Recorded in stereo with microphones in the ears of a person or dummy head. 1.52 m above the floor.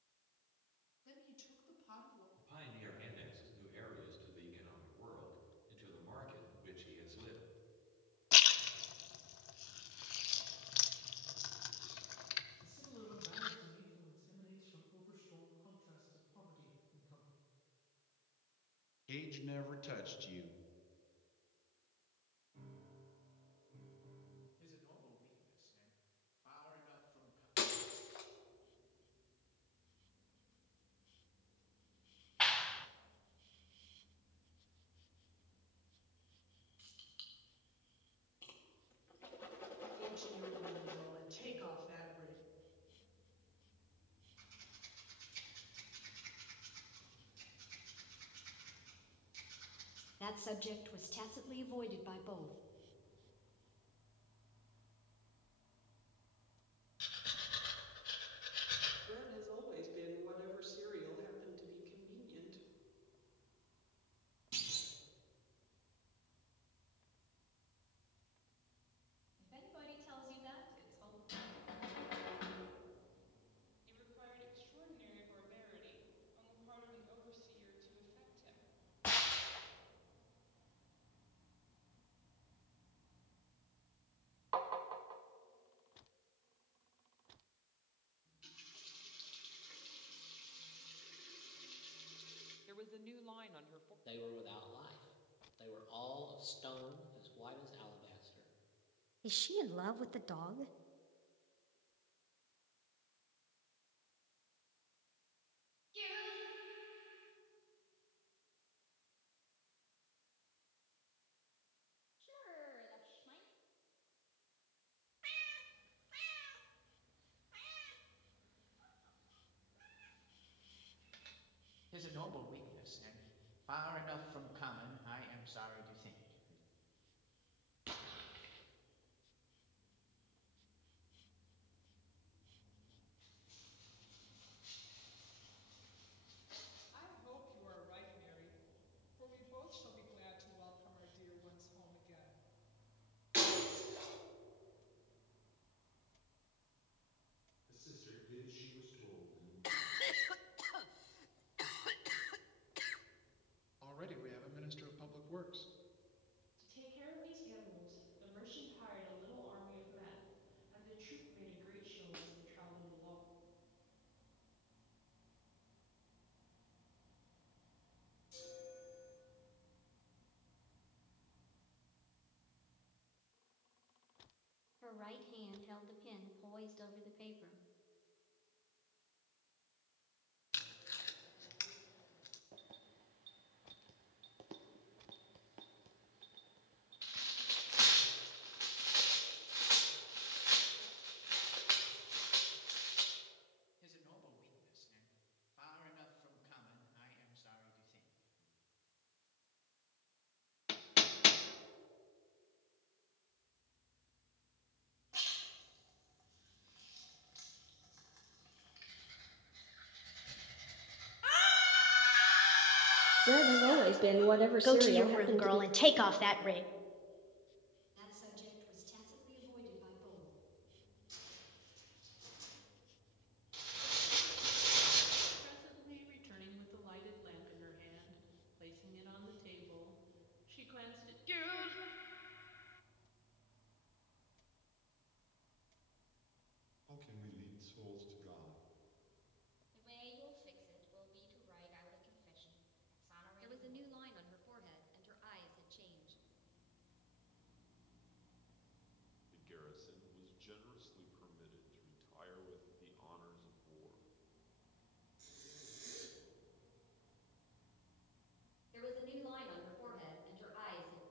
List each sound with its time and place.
1.1 s a woman speaking: 90° left, 2.5 m
2.4 s a man speaking: 50° right (ahead or behind), 5 m
8.3 s a splash: 80° left, 0.5 m
12.6 s a man speaking: 25° left (ahead or behind), 2.5 m
19.1 s a man speaking: 55° left (ahead or behind), 1.5 m
22.5 s a piano: 40° right (ahead or behind), 1.3 m
24.6 s a man speaking: 45° left (ahead or behind), 2.5 m
27.6 s breaking glass: 45° left (ahead or behind), 0.9 m
32.4 s a clap: 5° left (ahead or behind), 0.5 m
36.8 s keys jangling: 5° right (ahead or behind), 1.6 m
38.4 s a whoosh: 10° left (ahead or behind), 2.5 m
40.0 s a woman speaking: 5° right (ahead or behind), 5 m
44.4 s scissors: 80° right, 5 m
50.2 s a woman speaking: 15° left (ahead or behind), 1.1 m
57.0 s breathing: 45° left (ahead or behind), 2 m
59.1 s a woman speaking: 75° right (ahead or behind), 5 m
64.5 s a clunk: 30° right (ahead or behind), 4 m
69.4 s a woman speaking: 5° right (ahead or behind), 3.5 m
71.3 s knocking: 65° left (ahead or behind), 1.4 m
73.9 s a woman speaking: 40° right (ahead or behind), 5.5 m
79.0 s a gunshot: 15° left (ahead or behind), 0.8 m
84.5 s tapping: 15° right (ahead or behind), 0.7 m
88.2 s a running tap: 10° right (ahead or behind), 2.5 m
92.7 s a woman speaking: 5° right (ahead or behind), 0.8 m
94.0 s a man speaking: 25° left (ahead or behind), 1.7 m
99.2 s a woman speaking: 50° right (ahead or behind), 0.5 m
105.9 s singing: 30° right (ahead or behind), 4.5 m
112.2 s a woman speaking: 35° left (ahead or behind), 0.7 m
115.2 s a cat meowing: 35° right (ahead or behind), 0.8 m
121.9 s a man speaking: 25° right (ahead or behind), 1.5 m
127.9 s an explosion: 10° right (ahead or behind), 1.1 m
133.2 s footsteps: 40° left (ahead or behind), 4.5 m; by 136.8 s 60° left (ahead or behind), 5.5 m
136.9 s a woman speaking: 40° left (ahead or behind), 1.9 m
143.3 s breaking glass: 10° right (ahead or behind), 5 m
147.7 s a man speaking: 75° left (ahead or behind), 5.5 m
149.6 s a cough: 55° left (ahead or behind), 0.5 m
153.8 s a man speaking: centre (ahead or behind), 1.9 m
156.6 s a woman speaking: 70° right (ahead or behind), 4 m
162.1 s a snare drum: 5° right (ahead or behind), 0.6 m
168.3 s a chime: 50° left (ahead or behind), 5 m
174.8 s a woman speaking: 5° left (ahead or behind), 1.5 m
180.5 s tape being pulled: 15° left (ahead or behind), 0.8 m
182.5 s keys jangling: 30° right (ahead or behind), 0.7 m
187.0 s tearing paper: 10° right (ahead or behind), 1.4 m
193.8 s a man speaking: 55° left (ahead or behind), 2.5 m
200.7 s hammering: 35° left (ahead or behind), 0.6 m
205.1 s a splash: 15° right (ahead or behind), 1.9 m
208.9 s breathing: 55° right (ahead or behind), 5 m
211.2 s a scream: 45° left (ahead or behind), 1.1 m
213.3 s a woman speaking: 25° right (ahead or behind), 0.5 m
214.6 s a woman speaking: 5° left (ahead or behind), 0.8 m
217.9 s a woman speaking: 80° right, 5.5 m
221.1 s a cupboard door: 20° right (ahead or behind), 6 m
223.5 s tearing paper: 25° right (ahead or behind), 2.5 m
225.4 s a woman speaking: 45° right (ahead or behind), 2 m
231.3 s singing: 10° left (ahead or behind), 0.6 m
236.9 s a man speaking: 70° right (ahead or behind), 3.5 m
239.7 s a woman speaking: 25° right (ahead or behind), 2.5 m
243.4 s a woman speaking: 50° right (ahead or behind), 0.9 m
249.3 s a man speaking: centre (ahead or behind), 1.5 m
255.2 s a zipper: 55° right (ahead or behind), 2 m
258.7 s a woman speaking: 40° left (ahead or behind), 5.5 m